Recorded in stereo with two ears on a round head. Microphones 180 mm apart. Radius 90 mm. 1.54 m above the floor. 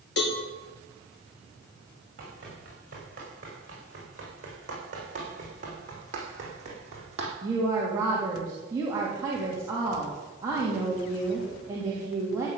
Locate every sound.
0.2 s a cowbell: 60° left (ahead or behind), 2.5 m
2.2 s running footsteps: 45° right (ahead or behind), 8 m; by 7.3 s 35° right (ahead or behind), 4.5 m
7.4 s a woman speaking: 15° right (ahead or behind), 3 m